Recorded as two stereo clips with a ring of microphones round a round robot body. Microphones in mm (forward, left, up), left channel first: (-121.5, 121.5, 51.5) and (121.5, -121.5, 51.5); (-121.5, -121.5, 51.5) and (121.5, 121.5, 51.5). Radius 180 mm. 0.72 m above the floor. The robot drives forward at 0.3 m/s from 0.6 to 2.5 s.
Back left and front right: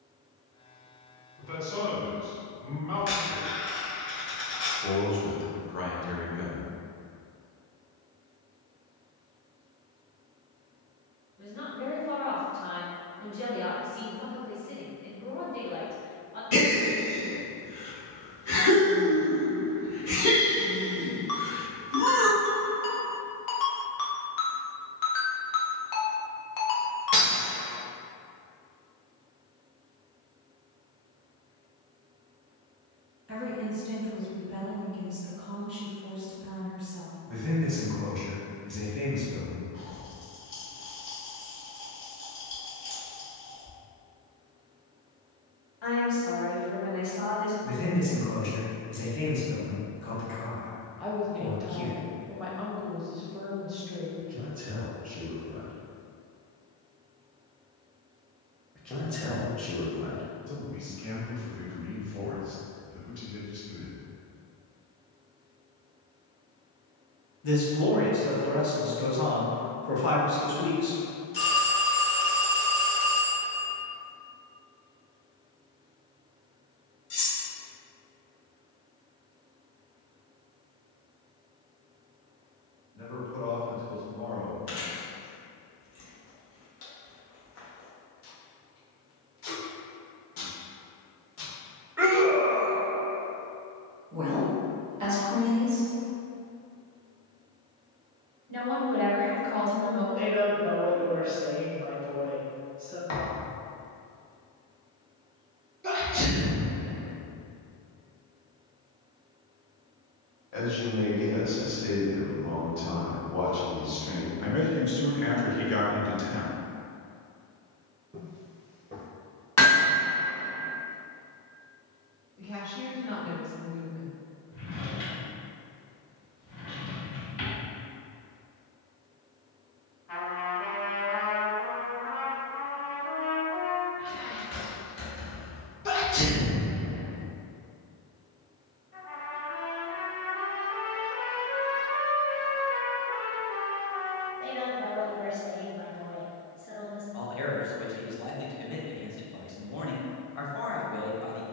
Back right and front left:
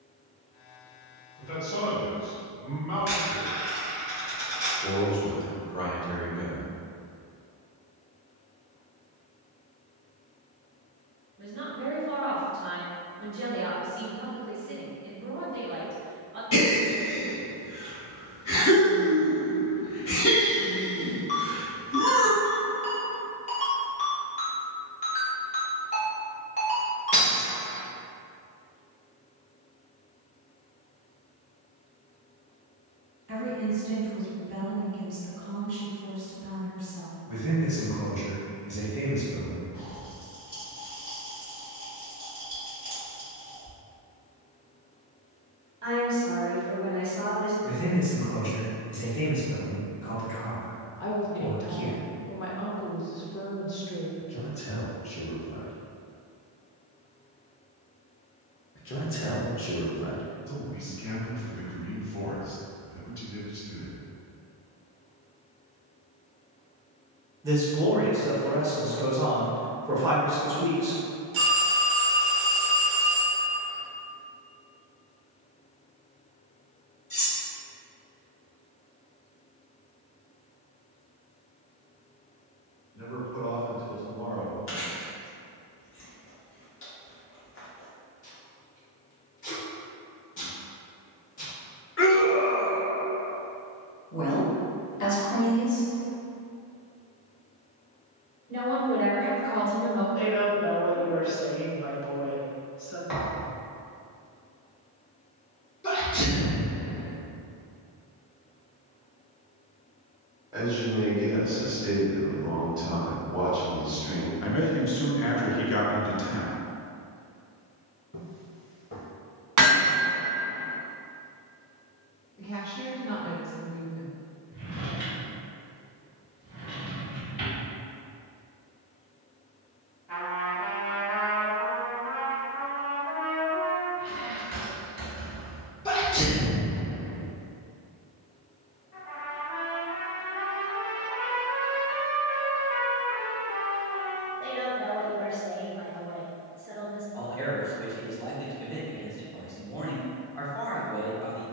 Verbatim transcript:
That son of his. Malfurion. Forged with the proprietary code. It was not very far off the time when Jelliot was seen publicly sitting, in broad daylight, on... Every instinct was rebelling against the calm she forced upon herself. Within this enclosure is a famous building. I am sorry, for when I saw this... Within this enclosure is a famous building called the Car. I would or thank God Pier. For my uncle was as firm and straight. I cannot tell, she replied. I cannot tell, she replied. So we scampered for the Green Forest? Never to get to it. This glorious efflorescence goes on for five or six weeks. Never put off until tomorrow. Well? Asked Cornelius. No one would ever have called him remote. They don't know what you are saying, my boy. Son of... As you may guess, he stayed there a long time, watching these strange... I met him soon after he got into town. The cashier did not notice the movement. They don't know what you are saying, my boy, settled Miss... All errors which it is likely to commit against a place in mourning are far outweighed by the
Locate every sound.
1.4 s a man speaking: 175° right, 1.1 m; by 3.6 s straight behind, 1.4 m
3.0 s a dropped coin: 155° left, 1.8 m
4.8 s a man speaking: 160° left, 0.7 m
11.4 s a woman speaking: 60° left, 1.1 m
16.5 s a gasp: straight behind, 1.5 m
21.3 s a ringtone: 160° left, 0.6 m
27.1 s breaking glass: 155° left, 1.0 m
33.3 s a woman speaking: 40° left, 0.9 m
37.3 s a man speaking: 140° right, 0.9 m
39.7 s a pop: 145° left, 1.9 m
45.8 s a woman speaking: 120° left, 1.5 m
47.6 s a man speaking: straight behind, 1.1 m
51.0 s a woman speaking: 130° right, 0.5 m
54.2 s a man speaking: 85° right, 0.6 m
58.8 s a man speaking: 140° right, 0.7 m
60.5 s a man speaking: straight behind, 1.8 m
67.4 s a man speaking: 120° left, 0.8 m
71.3 s a phone ringing: 70° left, 1.0 m
77.1 s cutlery clinking: 150° left, 1.0 m
82.9 s a man speaking: 170° right, 1.5 m
84.7 s chewing: 175° left, 0.9 m
88.2 s tape being pulled: 155° left, 0.9 m
92.0 s a scream: 125° right, 0.5 m
94.1 s a woman speaking: 115° right, 0.9 m
98.5 s a woman speaking: 155° left, 1.9 m
100.1 s a woman speaking: 100° right, 1.0 m
103.1 s a thud: 130° left, 0.7 m
105.8 s a sneeze: 75° right, 1.0 m
110.5 s a man speaking: 120° left, 1.4 m
114.4 s a man speaking: 175° right, 0.6 m
118.1 s footsteps: 105° right, 0.9 m
119.6 s hammering: 55° left, 1.1 m
122.4 s a woman speaking: 170° left, 1.6 m
124.5 s a drawer: 150° left, 1.8 m
130.1 s a trumpet: 135° left, 1.9 m
134.0 s a squeak: 100° left, 0.7 m
135.8 s a sneeze: 155° left, 0.8 m
138.9 s a trumpet: 165° right, 0.6 m
144.4 s a woman speaking: 90° left, 0.7 m
147.1 s a man speaking: 145° left, 0.7 m